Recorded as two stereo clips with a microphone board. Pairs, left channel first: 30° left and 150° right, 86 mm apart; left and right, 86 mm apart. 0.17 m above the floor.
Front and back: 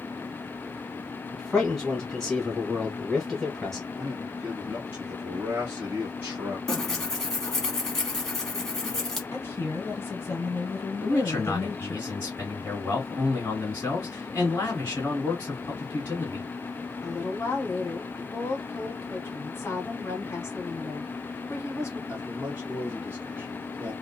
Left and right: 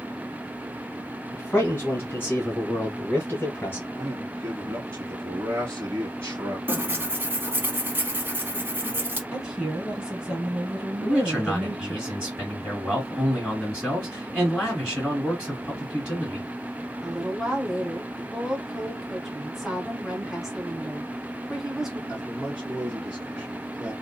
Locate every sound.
1.3 s a man speaking: 105° left, 1.6 m
3.9 s a man speaking: 100° right, 1.4 m
6.7 s tearing paper: 50° right, 0.9 m
9.3 s a woman speaking: 15° right, 1.5 m
11.0 s a man speaking: 15° left, 1.7 m
17.0 s a woman speaking: 5° right, 1.3 m
22.1 s a man speaking: 140° right, 1.6 m